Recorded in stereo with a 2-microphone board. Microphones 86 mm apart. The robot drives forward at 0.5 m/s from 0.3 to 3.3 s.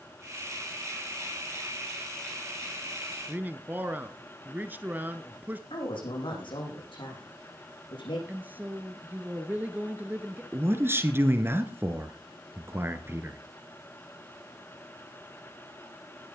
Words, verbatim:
Leaning far out, he reached around and pushed. I was my mother's only child, which made... And so you are really going to live in... What is she doing that for? Inquired Peter.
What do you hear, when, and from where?
3.3 s a man speaking: 20° right (ahead or behind), 1.2 m
5.7 s a woman speaking: 75° left (ahead or behind), 7.5 m
8.3 s a woman speaking: 20° right (ahead or behind), 1.4 m
10.5 s a man speaking: 25° right (ahead or behind), 1.5 m